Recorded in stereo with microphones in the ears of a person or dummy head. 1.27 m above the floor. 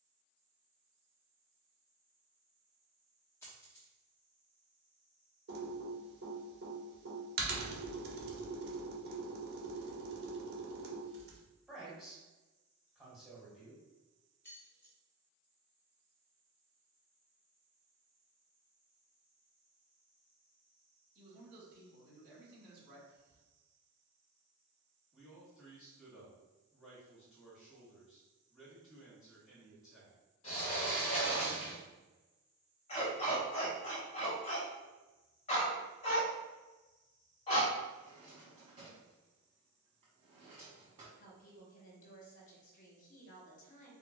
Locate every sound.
3.4 s a dropped coin: 10° left (ahead or behind), 1.1 m
5.5 s typing on a keyboard: 55° right (ahead or behind), 1.1 m
11.7 s a man speaking: centre (ahead or behind), 1.5 m
14.4 s keys jangling: 10° left (ahead or behind), 1.1 m
21.1 s a man speaking: 50° right (ahead or behind), 1.9 m
23.1 s whispering: 45° right (ahead or behind), 1.1 m
25.1 s a man speaking: centre (ahead or behind), 1.4 m
30.4 s a sliding door: 25° left (ahead or behind), 1.1 m
32.9 s a dog barking: 25° left (ahead or behind), 1.6 m
38.0 s a drawer: 30° right (ahead or behind), 1.1 m
41.2 s a woman speaking: 45° left (ahead or behind), 1.0 m